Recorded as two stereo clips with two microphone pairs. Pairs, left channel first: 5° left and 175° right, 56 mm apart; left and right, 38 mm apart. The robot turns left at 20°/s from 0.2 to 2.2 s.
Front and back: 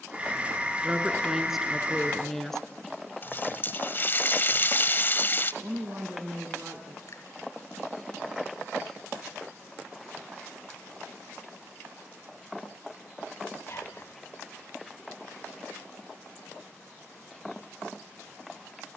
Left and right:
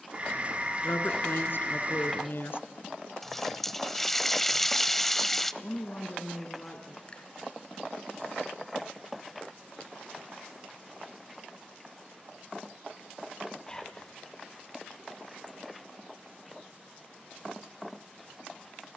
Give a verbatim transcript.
Robert Flint uploaded here. Only wonder maybe like it.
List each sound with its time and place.
0.8 s a woman speaking: 115° left, 3 m; by 2.7 s 90° left, 3 m
3.2 s a running tap: 20° left, 0.8 m
5.6 s a woman speaking: 140° left, 3 m
7.1 s a finger snap: 30° left, 2 m
13.7 s whispering: 25° left, 1.5 m